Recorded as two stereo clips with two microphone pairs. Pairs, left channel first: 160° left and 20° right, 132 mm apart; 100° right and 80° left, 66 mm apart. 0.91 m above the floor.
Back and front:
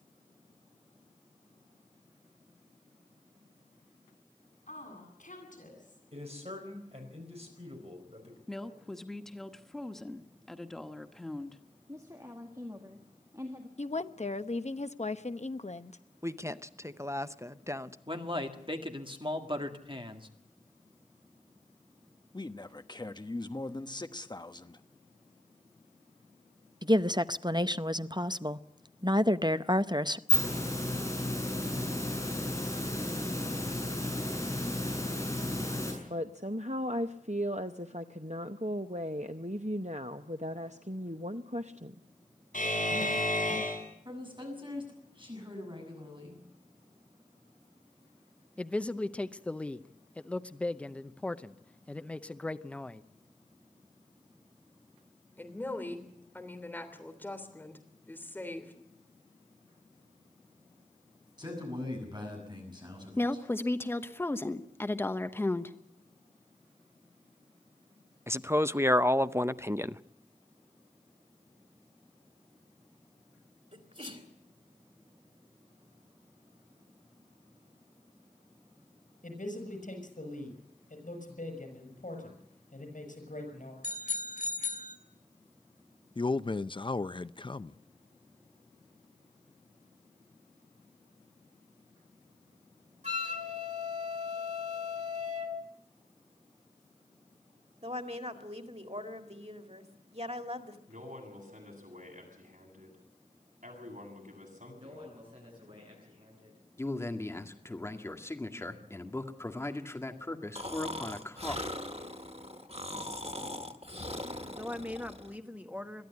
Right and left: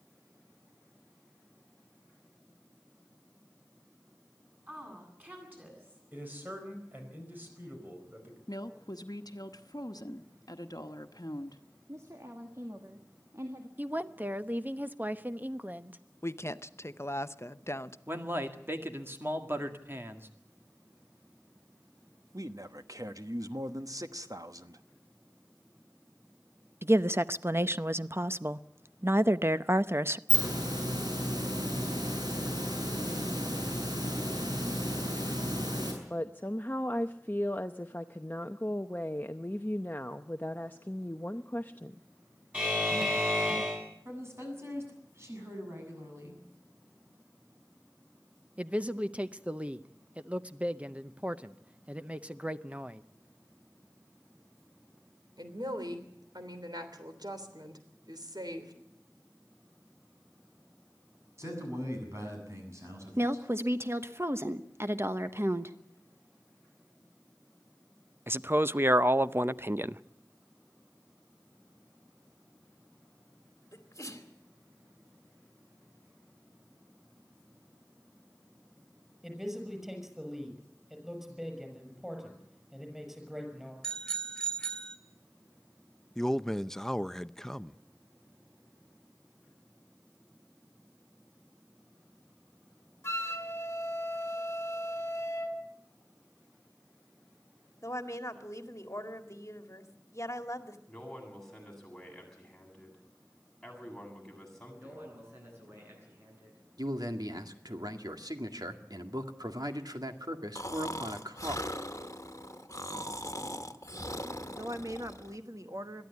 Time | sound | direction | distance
4.7 | a woman speaking | 150° left | 8.5 m
6.1 | a man speaking | 20° left | 5 m
8.5 | a woman speaking | 110° right | 1.1 m
11.9 | a woman speaking | 45° left | 1.9 m
13.8 | a woman speaking | 140° left | 0.8 m
16.2 | a woman speaking | 75° right | 0.7 m
18.1 | a man speaking | 30° left | 2 m
22.3 | a man speaking | 105° left | 1.1 m
26.8 | a woman speaking | 35° left | 0.7 m
30.3 | a hiss | 90° left | 7 m
36.1 | a woman speaking | 40° right | 0.7 m
42.5 | a buzzer | 155° left | 6.5 m
44.0 | a woman speaking | 30° left | 7.5 m
48.6 | a man speaking | 95° left | 0.7 m
55.4 | a woman speaking | 85° left | 3 m
61.4 | a man speaking | 35° left | 7.5 m
63.2 | a woman speaking | 95° left | 1.1 m
68.3 | a man speaking | 45° left | 0.5 m
73.7 | a sneeze | 50° right | 2.5 m
79.2 | a man speaking | 165° left | 6.5 m
83.8 | a bicycle bell | straight behind | 2.5 m
86.2 | a man speaking | straight behind | 0.5 m
93.0 | a flute | 45° right | 2.5 m
97.8 | a woman speaking | 55° right | 2 m
100.9 | a man speaking | 15° right | 8.5 m
104.8 | a man speaking | 30° left | 9.5 m
106.8 | a man speaking | 90° left | 2.0 m
110.5 | snoring | 60° right | 1.3 m
114.6 | a woman speaking | 60° left | 1.5 m